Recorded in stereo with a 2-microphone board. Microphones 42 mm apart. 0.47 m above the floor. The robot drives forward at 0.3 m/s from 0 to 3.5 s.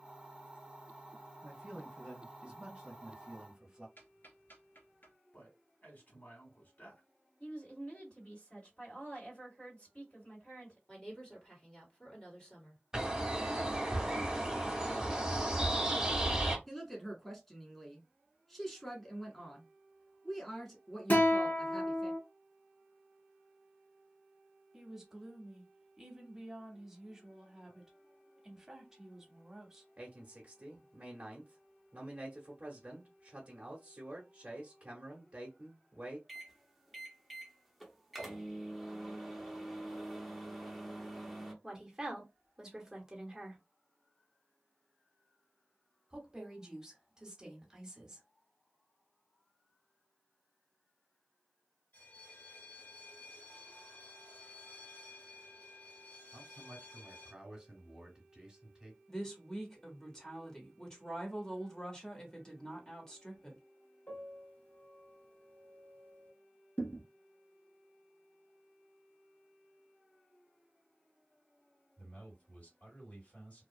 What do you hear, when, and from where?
1.4 s a man speaking: 30° right (ahead or behind), 0.9 m; by 3.9 s 20° right (ahead or behind), 1.3 m
4.0 s ticking: 55° left (ahead or behind), 1.3 m
5.3 s a man speaking: 50° left (ahead or behind), 1.7 m
7.4 s a woman speaking: 35° left (ahead or behind), 1.9 m
10.9 s a woman speaking: 20° left (ahead or behind), 1.7 m
12.9 s a bird: 15° right (ahead or behind), 1.3 m
16.7 s a woman speaking: 5° left (ahead or behind), 0.9 m
21.1 s a guitar: 55° left (ahead or behind), 1.0 m
24.7 s a woman speaking: 15° right (ahead or behind), 0.8 m
30.0 s a man speaking: 30° right (ahead or behind), 0.8 m
36.3 s a microwave: centre (ahead or behind), 0.7 m
41.6 s a woman speaking: 15° right (ahead or behind), 1.0 m
46.1 s a woman speaking: 20° right (ahead or behind), 1.4 m
51.9 s a bell: 50° left (ahead or behind), 2 m
56.3 s a man speaking: 20° right (ahead or behind), 1.2 m
59.1 s a woman speaking: 15° left (ahead or behind), 1.1 m
64.1 s a piano: 45° left (ahead or behind), 1.1 m
66.8 s a thud: 70° left (ahead or behind), 1.2 m
72.0 s a man speaking: 40° left (ahead or behind), 2.5 m